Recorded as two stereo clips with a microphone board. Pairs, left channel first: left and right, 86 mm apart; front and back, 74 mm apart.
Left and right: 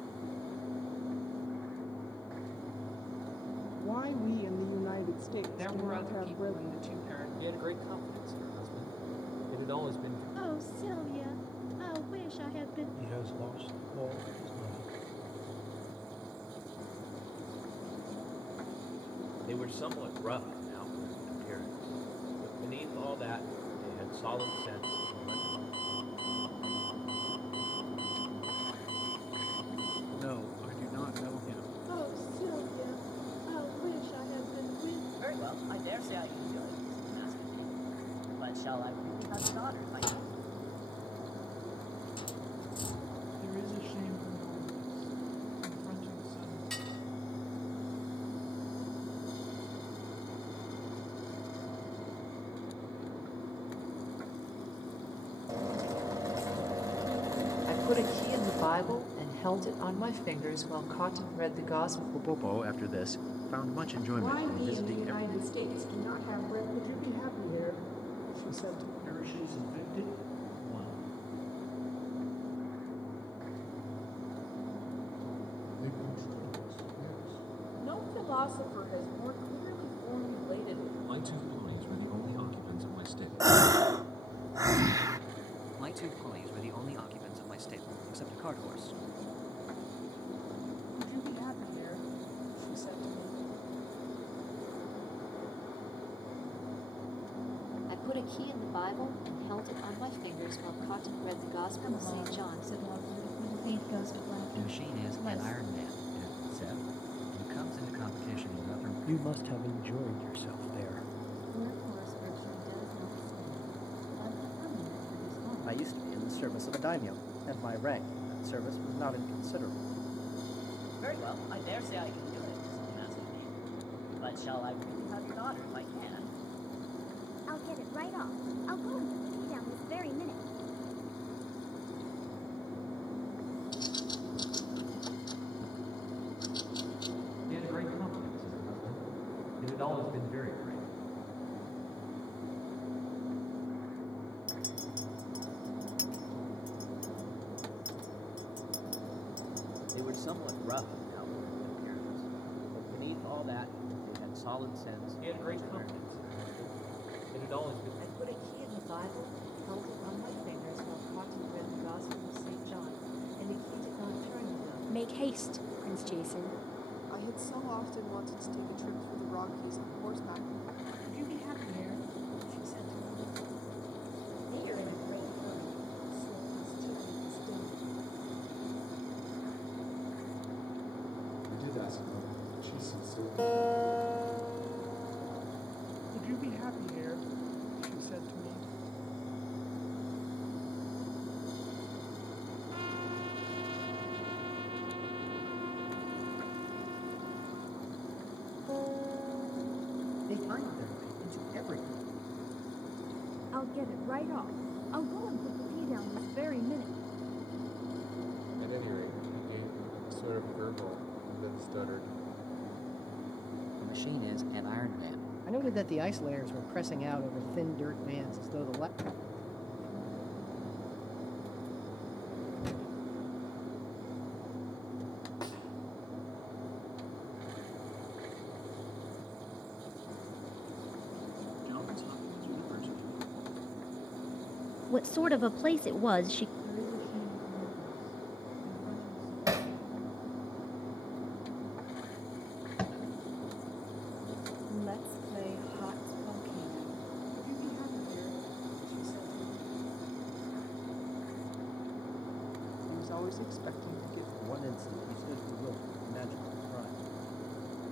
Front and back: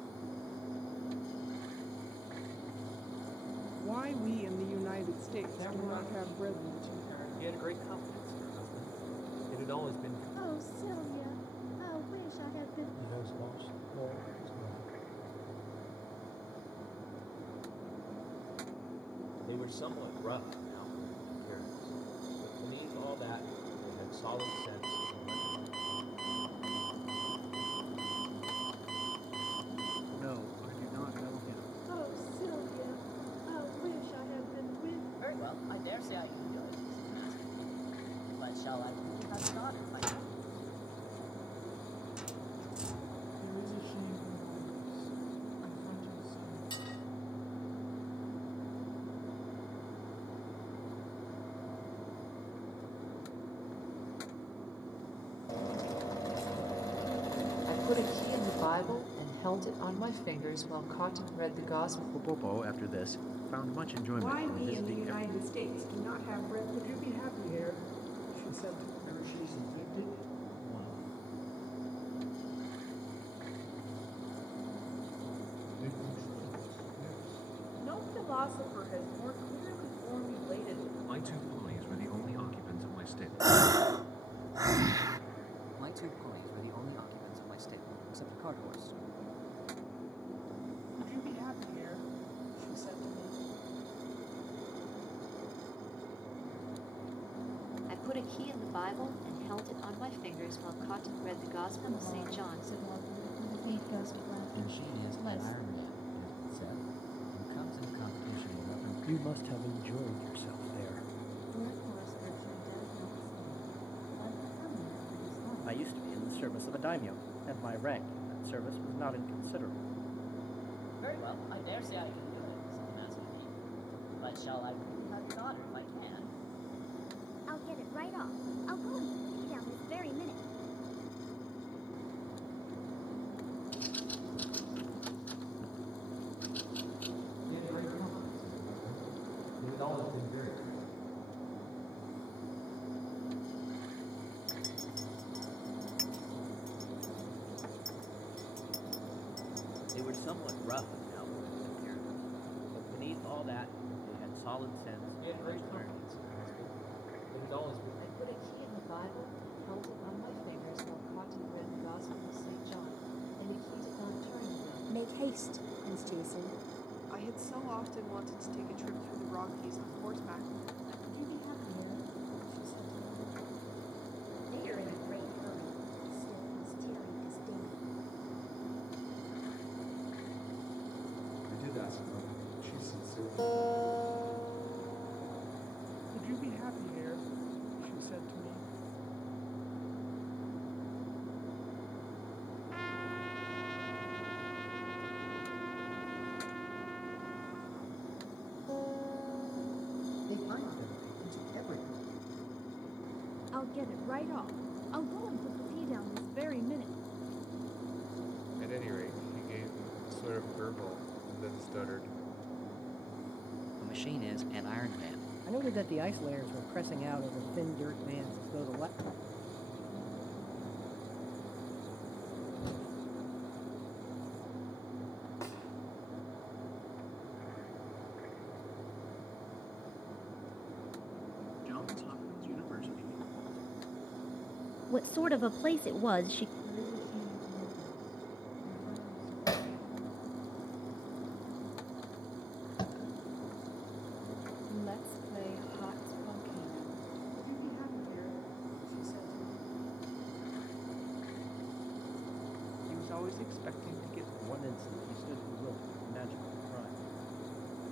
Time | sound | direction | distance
3.8 | a woman speaking | 100° left | 0.8 m
5.6 | a woman speaking | straight ahead | 5 m
7.4 | a man speaking | 60° right | 2.5 m
10.3 | a woman speaking | 15° left | 1.0 m
13.0 | a man speaking | 5° right | 3 m
19.5 | a man speaking | 20° left | 3 m
24.4 | an alarm clock | 90° left | 1.4 m
30.1 | a man speaking | 150° left | 0.7 m
31.9 | a woman speaking | 55° left | 2.5 m
35.2 | a man speaking | 40° right | 3 m
39.2 | a cupboard door | 105° left | 0.5 m
43.4 | a woman speaking | 15° left | 7 m
46.7 | dishes clattering | 5° left | 9 m
55.5 | a drill | 40° right | 4 m
57.7 | a woman speaking | 40° left | 2.5 m
62.1 | a man speaking | 30° left | 0.7 m
64.1 | a woman speaking | 65° left | 7 m
66.7 | a man speaking | 60° left | 2.5 m
69.0 | a man speaking | 25° left | 9.5 m
75.8 | a man speaking | 70° left | 3.5 m
77.8 | a woman speaking | 65° left | 3 m
81.0 | a man speaking | 75° right | 6.5 m
83.4 | a gasp | 140° right | 0.5 m
85.8 | a man speaking | 175° right | 0.8 m
91.0 | a man speaking | 110° left | 3 m
97.9 | a woman speaking | 75° left | 1.8 m
101.8 | a woman speaking | 40° left | 4.5 m
104.5 | a man speaking | 5° right | 3 m
109.1 | a man speaking | 40° left | 0.6 m
111.5 | a woman speaking | 45° right | 4.5 m
115.7 | a man speaking | 55° left | 0.9 m
121.0 | a man speaking | 35° left | 3.5 m
127.5 | a woman speaking | 55° left | 0.5 m
133.7 | a bird | 65° left | 1.0 m
137.5 | a man speaking | 15° left | 6 m
144.5 | a clink | 80° right | 3.5 m
149.9 | a man speaking | 55° right | 1.0 m
155.2 | a man speaking | 20° left | 3 m
158.0 | a woman speaking | 30° right | 1.9 m
164.9 | a woman speaking | 170° left | 1.0 m
167.1 | a woman speaking | 105° left | 1.3 m
171.0 | a man speaking | 5° right | 6 m
174.5 | a woman speaking | 60° left | 9 m
181.5 | a man speaking | 70° left | 8 m
183.4 | a guitar | 20° left | 2.5 m
186.1 | a man speaking | 140° right | 0.6 m
192.7 | a trumpet | 85° right | 0.6 m
198.7 | a guitar | 30° right | 8.5 m
200.3 | a man speaking | 25° right | 8 m
203.5 | a woman speaking | 105° right | 0.7 m
208.6 | a man speaking | 85° right | 2 m
213.8 | a man speaking | 95° right | 1.2 m
215.5 | a man speaking | 165° right | 0.5 m
219.0 | a sliding door | straight ahead | 2 m
225.4 | a snare drum | 50° left | 4 m
231.7 | a man speaking | 75° right | 6 m
234.9 | a woman speaking | 35° left | 0.5 m
236.6 | a woman speaking | 40° left | 7.5 m
239.5 | hammering | 40° right | 1.3 m
242.8 | tapping | 15° left | 2.5 m
244.7 | a woman speaking | 40° right | 1.2 m
247.3 | a man speaking | 50° left | 8.5 m
252.9 | a woman speaking | 110° left | 1.1 m
254.4 | a man speaking | 65° left | 1.2 m